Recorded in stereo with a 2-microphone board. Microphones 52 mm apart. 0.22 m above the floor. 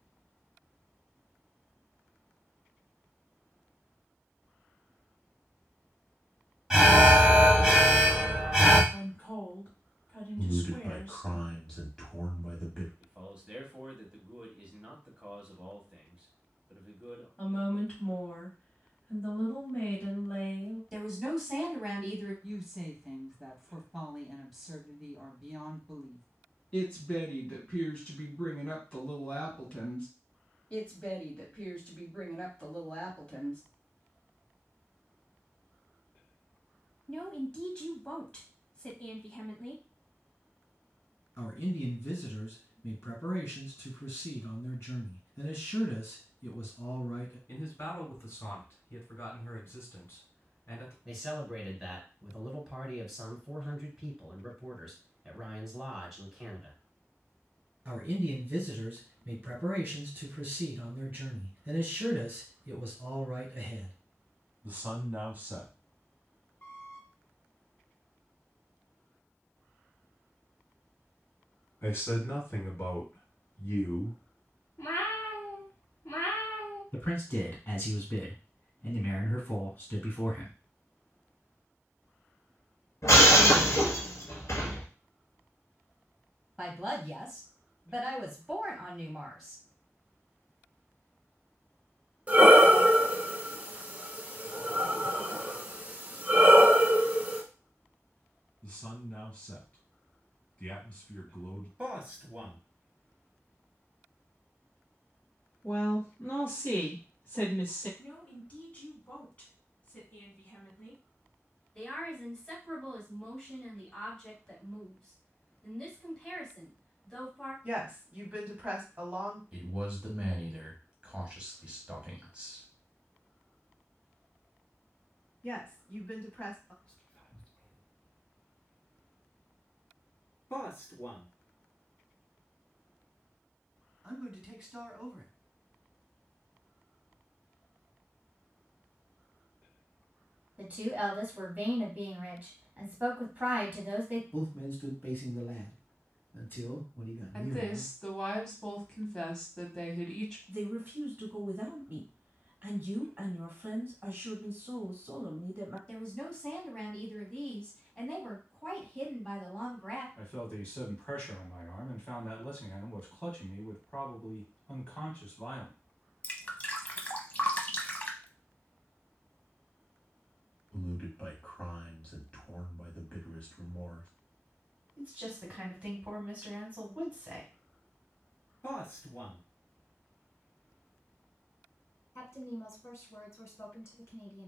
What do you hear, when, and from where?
6.7 s an alarm: 10° right (ahead or behind), 1.7 m
8.9 s a woman speaking: 25° left (ahead or behind), 1.7 m
10.4 s a man speaking: 5° left (ahead or behind), 1.4 m
13.0 s a man speaking: 20° right (ahead or behind), 1.0 m
17.4 s a woman speaking: 20° left (ahead or behind), 1.6 m
20.9 s a woman speaking: 5° right (ahead or behind), 1.6 m
22.4 s a woman speaking: 5° right (ahead or behind), 0.9 m
26.7 s a woman speaking: 20° left (ahead or behind), 1.6 m
30.7 s a woman speaking: 20° left (ahead or behind), 1.5 m
37.1 s a woman speaking: 20° left (ahead or behind), 1.0 m
41.4 s a man speaking: 55° left (ahead or behind), 2.5 m
47.5 s a man speaking: 50° left (ahead or behind), 2.5 m
51.0 s a man speaking: centre (ahead or behind), 1.1 m
57.9 s a man speaking: 30° right (ahead or behind), 1.7 m
64.6 s a man speaking: 30° right (ahead or behind), 1.3 m
66.6 s a squeak: 45° left (ahead or behind), 1.5 m
71.8 s a man speaking: 50° left (ahead or behind), 2.0 m
74.8 s a cat meowing: 50° left (ahead or behind), 1.5 m
76.9 s a man speaking: 40° left (ahead or behind), 2 m
83.0 s breaking glass: 70° left (ahead or behind), 1.6 m
86.6 s a woman speaking: 5° right (ahead or behind), 1.6 m
92.3 s breathing: 30° right (ahead or behind), 0.7 m
98.6 s a man speaking: 25° left (ahead or behind), 2.5 m
101.8 s a man speaking: 20° right (ahead or behind), 1.2 m
105.6 s a woman speaking: 35° left (ahead or behind), 1.4 m
108.0 s a woman speaking: 25° left (ahead or behind), 1.6 m
111.8 s a woman speaking: 10° left (ahead or behind), 1.6 m
117.6 s a woman speaking: 30° right (ahead or behind), 1.3 m
119.5 s a man speaking: 20° right (ahead or behind), 1.2 m
125.4 s a woman speaking: 35° left (ahead or behind), 1.5 m
126.8 s whispering: 20° left (ahead or behind), 1.1 m
130.5 s a man speaking: 50° left (ahead or behind), 1.6 m
134.0 s a man speaking: 15° right (ahead or behind), 1.6 m
140.6 s a woman speaking: 30° right (ahead or behind), 1.2 m
144.3 s a man speaking: 40° left (ahead or behind), 1.8 m
147.3 s a woman speaking: 10° left (ahead or behind), 1.0 m
150.5 s a woman speaking: 30° right (ahead or behind), 1.4 m
155.9 s a woman speaking: 20° left (ahead or behind), 1.5 m
160.2 s a man speaking: 20° left (ahead or behind), 1.5 m
166.2 s dripping: 30° left (ahead or behind), 0.6 m
170.7 s a man speaking: 25° left (ahead or behind), 1.2 m
175.0 s a woman speaking: 30° right (ahead or behind), 1.6 m
178.6 s a man speaking: 40° left (ahead or behind), 2 m
182.2 s a woman speaking: 60° left (ahead or behind), 2 m